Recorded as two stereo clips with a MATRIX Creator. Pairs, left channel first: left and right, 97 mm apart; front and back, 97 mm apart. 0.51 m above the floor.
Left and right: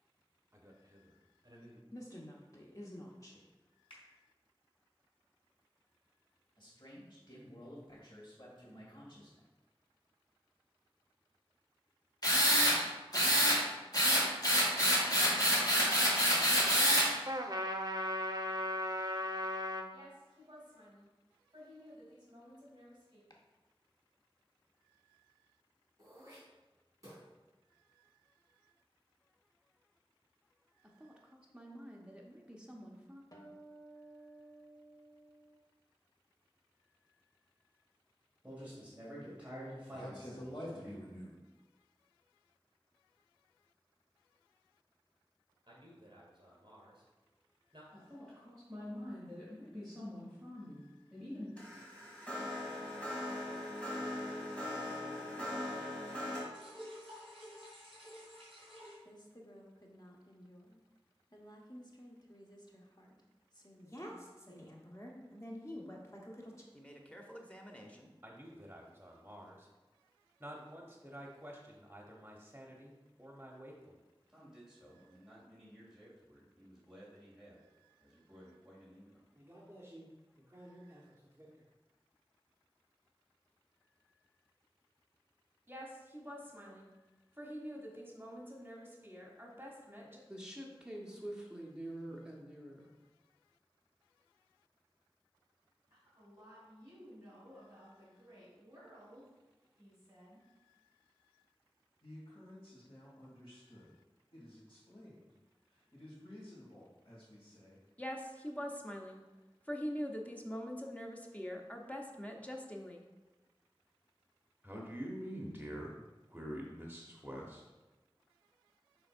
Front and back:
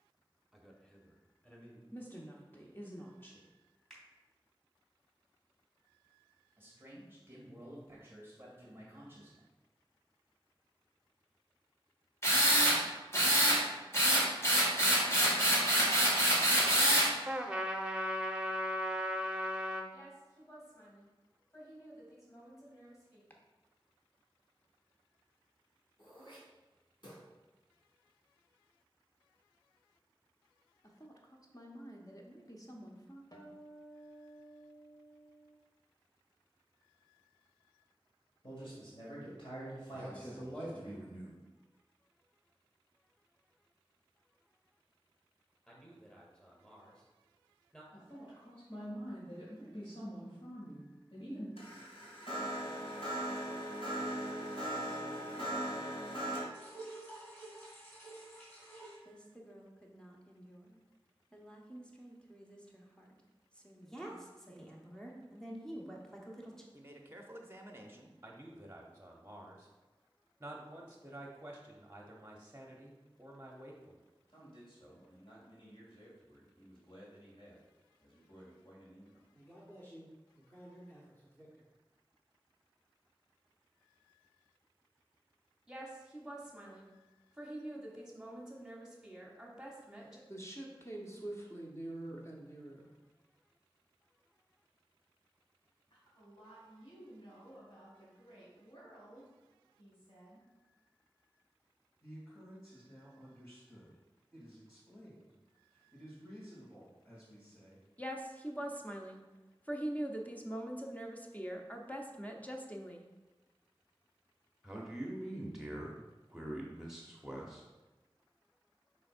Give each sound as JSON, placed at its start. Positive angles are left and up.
{"t": 0.5, "sound": "a man speaking", "azimuth_deg": -90, "distance_m": 1.0}
{"t": 1.9, "sound": "a woman speaking", "azimuth_deg": 55, "distance_m": 0.8}
{"t": 3.9, "sound": "a finger snap", "azimuth_deg": 85, "distance_m": 3.0}
{"t": 6.6, "sound": "a man speaking", "azimuth_deg": 115, "distance_m": 2.0}
{"t": 12.2, "sound": "a drill", "azimuth_deg": 55, "distance_m": 2.0}
{"t": 17.2, "sound": "a trumpet", "azimuth_deg": -105, "distance_m": 0.6}
{"t": 19.9, "sound": "a woman speaking", "azimuth_deg": -55, "distance_m": 3.5}
{"t": 23.3, "sound": "chopping", "azimuth_deg": 65, "distance_m": 0.8}
{"t": 26.0, "sound": "throat clearing", "azimuth_deg": -40, "distance_m": 3.0}
{"t": 30.8, "sound": "a woman speaking", "azimuth_deg": -15, "distance_m": 0.8}
{"t": 33.3, "sound": "a guitar", "azimuth_deg": 45, "distance_m": 1.4}
{"t": 38.4, "sound": "a man speaking", "azimuth_deg": -20, "distance_m": 2.0}
{"t": 39.9, "sound": "a man speaking", "azimuth_deg": 75, "distance_m": 1.8}
{"t": 45.7, "sound": "a man speaking", "azimuth_deg": -80, "distance_m": 2.0}
{"t": 47.9, "sound": "a woman speaking", "azimuth_deg": -15, "distance_m": 2.5}
{"t": 51.6, "sound": "a chime", "azimuth_deg": 10, "distance_m": 1.9}
{"t": 56.5, "sound": "dripping", "azimuth_deg": -65, "distance_m": 3.0}
{"t": 59.0, "sound": "a woman speaking", "azimuth_deg": 75, "distance_m": 1.0}
{"t": 63.8, "sound": "a woman speaking", "azimuth_deg": 80, "distance_m": 1.1}
{"t": 66.7, "sound": "a man speaking", "azimuth_deg": 150, "distance_m": 0.8}
{"t": 68.2, "sound": "a man speaking", "azimuth_deg": -135, "distance_m": 0.8}
{"t": 74.3, "sound": "a man speaking", "azimuth_deg": -10, "distance_m": 2.5}
{"t": 79.3, "sound": "a man speaking", "azimuth_deg": -50, "distance_m": 1.0}
{"t": 85.7, "sound": "a woman speaking", "azimuth_deg": -110, "distance_m": 1.2}
{"t": 90.3, "sound": "a woman speaking", "azimuth_deg": -15, "distance_m": 1.1}
{"t": 95.9, "sound": "a woman speaking", "azimuth_deg": -35, "distance_m": 2.5}
{"t": 102.0, "sound": "a man speaking", "azimuth_deg": 65, "distance_m": 2.5}
{"t": 108.0, "sound": "a woman speaking", "azimuth_deg": 40, "distance_m": 0.7}
{"t": 114.6, "sound": "a man speaking", "azimuth_deg": -105, "distance_m": 0.9}